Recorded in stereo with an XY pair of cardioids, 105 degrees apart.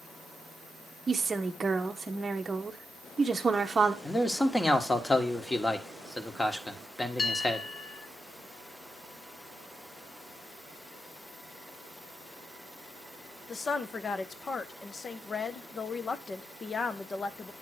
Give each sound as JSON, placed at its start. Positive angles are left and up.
{"t": 1.1, "sound": "a woman speaking", "azimuth_deg": -25, "distance_m": 0.9}
{"t": 4.0, "sound": "a man speaking", "azimuth_deg": 15, "distance_m": 1.4}
{"t": 7.2, "sound": "a bell", "azimuth_deg": 55, "distance_m": 2.5}
{"t": 13.5, "sound": "a woman speaking", "azimuth_deg": 35, "distance_m": 0.9}